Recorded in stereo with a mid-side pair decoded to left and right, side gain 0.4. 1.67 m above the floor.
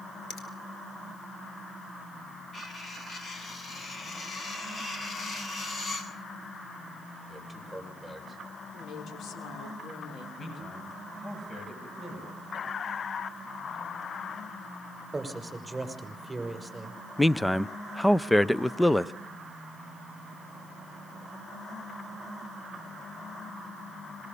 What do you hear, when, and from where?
0.3 s a finger snap: 65° left, 4.5 m
2.5 s cutlery clinking: 40° left, 8 m
7.3 s a man speaking: 15° left, 8 m
8.7 s a woman speaking: 65° left, 6 m
10.4 s a man speaking: 30° left, 9 m
15.1 s a man speaking: 25° right, 6 m
17.2 s a man speaking: 5° left, 0.8 m